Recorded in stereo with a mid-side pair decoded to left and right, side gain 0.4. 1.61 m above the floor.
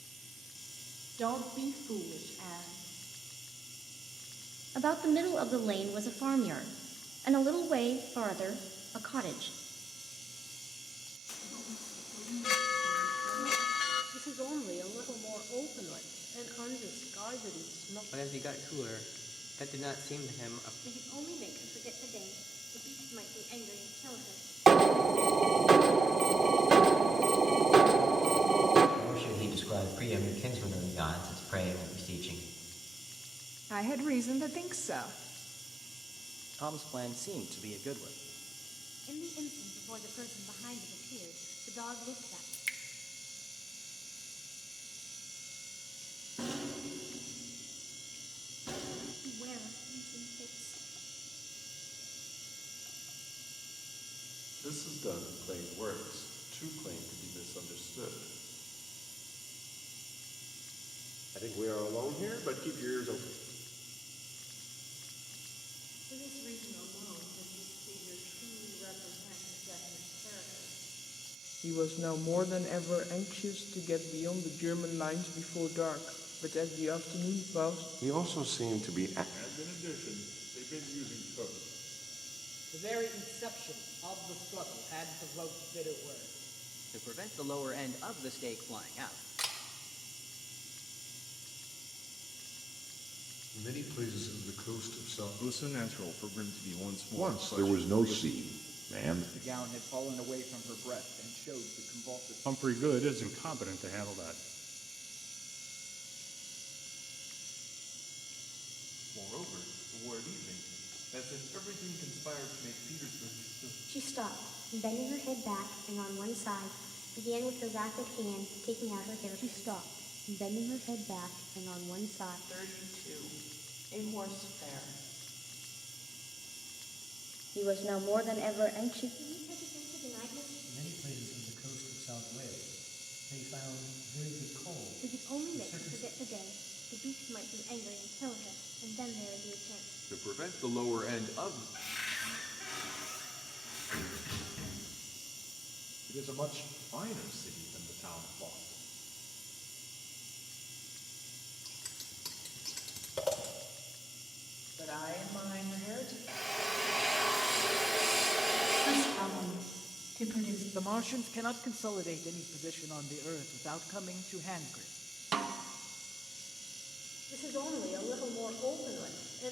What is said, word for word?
Don't be foolish, Anne. About the middle of the lane was a farmyard, and a little way farther, a cottage. This is only a little more open and undisguised and snow. But as he got cooler, that did not seem to him. A... They could only make her forget the day. The beast might be angry and kill her. Nor should he describe Priam, your kinsman of the gods, as praying or beseeching. I had reason to think so. Tom's plan seemed to be a good one. In the instant before the person behind it appeared, the dog looked at him. Beware of eating face. This is done in plain words, too plain to be misunderstood. I think we are alone here, but keep your ears open. For this reason alone does this figure truly represent Zephyrs' character. He was now more than ever anxious to get beyond the German lines before dark, but as the afternoon passed, he also seemed to be... And in addition, they've been using code. The very inception of the struggle had provoked bitter words. To prevent the lower end of the stake flying out. Many places of the coast of South... It was so natural for Grim to be once more... Once there was no sea, and... The gown had fallen away from her breast and showed the convulsive... Humphrey Good is incompetent to handle that. Moreover, toward evening, as if everything conspired to make Petersburg still... She stopped, and bending her head back and on one side, began with her rapid hand taking out her hair. She stopped, and bending her head back and on one side... Thirty-two. A horse fair. He was now more than ever anxious. Did you take advantage of the nightness? Many places on the coast of South Wales, they found very good coal. They could only make her forget the day. The beast might be angry and kill her, and then there would be a chance. To prevent the lower end of... It is a much finer city than the town of Boston. But I and mine inherited this problem to produce. The Martians cannot consolidate any position on the Earth without coming to hand grip. This is only a little more open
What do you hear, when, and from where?
1.2 s a woman speaking: 60° right, 1.1 m
4.8 s a woman speaking: 60° right, 0.7 m
11.3 s a chime: 65° left, 0.6 m
14.1 s a woman speaking: straight ahead, 1.2 m
18.1 s a man speaking: 30° left, 0.9 m
20.8 s a woman speaking: 10° right, 1.8 m
24.7 s an alarm: 40° right, 0.9 m
29.0 s a man speaking: 5° left, 3.5 m
33.7 s a woman speaking: 20° right, 0.6 m
36.6 s a man speaking: 35° right, 0.7 m
39.1 s a woman speaking: 50° left, 0.9 m
42.5 s dripping: 15° left, 0.8 m
46.4 s a rattle: straight ahead, 0.7 m
49.2 s a woman speaking: 65° right, 1.0 m
54.6 s a man speaking: 20° left, 2.5 m
61.4 s a man speaking: 15° left, 1.8 m
66.1 s a woman speaking: 50° left, 2.5 m
71.6 s a woman speaking: 55° left, 0.6 m
78.0 s a man speaking: 30° right, 0.8 m
79.3 s a man speaking: 15° left, 1.8 m
82.7 s a man speaking: 5° right, 1.4 m
86.9 s a man speaking: 20° left, 0.7 m
89.4 s a camera shutter: 15° left, 2 m
93.5 s a man speaking: 65° left, 1.6 m
95.4 s a man speaking: 45° left, 0.6 m
97.2 s a man speaking: 40° right, 0.5 m
99.3 s a man speaking: 50° right, 0.7 m
102.5 s a man speaking: 55° right, 0.5 m
109.1 s a man speaking: 5° left, 1.8 m
113.9 s a woman speaking: 20° left, 1.8 m
119.3 s a woman speaking: 30° right, 0.6 m
122.5 s a woman speaking: 45° left, 2.5 m
127.5 s a woman speaking: 5° right, 0.9 m
129.2 s a woman speaking: straight ahead, 2 m
130.7 s a man speaking: 5° left, 3.5 m
135.0 s a woman speaking: 50° right, 0.7 m
140.1 s a man speaking: 20° left, 0.9 m
141.7 s a cupboard door: 60° left, 3.5 m
146.1 s a man speaking: straight ahead, 1.5 m
151.7 s scissors: 25° left, 1.9 m
154.8 s a woman speaking: 45° left, 3 m
156.3 s a drill: 5° right, 2.5 m
158.8 s a woman speaking: 15° left, 3 m
160.8 s a man speaking: straight ahead, 0.6 m
165.3 s a snare drum: 55° right, 0.8 m
167.3 s a woman speaking: 40° left, 3 m